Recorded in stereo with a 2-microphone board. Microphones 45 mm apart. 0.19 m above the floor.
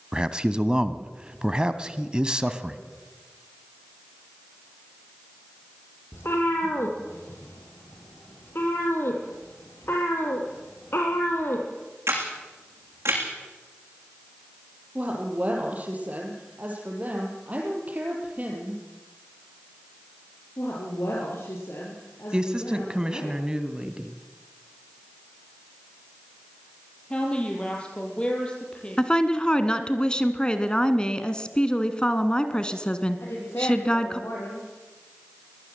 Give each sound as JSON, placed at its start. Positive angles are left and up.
{"t": 0.1, "sound": "a man speaking", "side_deg": -20, "distance_m": 1.0}
{"t": 6.1, "sound": "a cat meowing", "side_deg": 60, "distance_m": 3.5}
{"t": 12.1, "sound": "a camera shutter", "side_deg": -75, "distance_m": 6.5}
{"t": 14.9, "sound": "a woman speaking", "side_deg": -35, "distance_m": 5.0}
{"t": 20.6, "sound": "a woman speaking", "side_deg": 75, "distance_m": 5.5}
{"t": 22.3, "sound": "a woman speaking", "side_deg": -20, "distance_m": 1.5}
{"t": 27.1, "sound": "a woman speaking", "side_deg": 25, "distance_m": 5.0}
{"t": 29.0, "sound": "a woman speaking", "side_deg": 20, "distance_m": 1.6}
{"t": 33.2, "sound": "a woman speaking", "side_deg": 75, "distance_m": 6.5}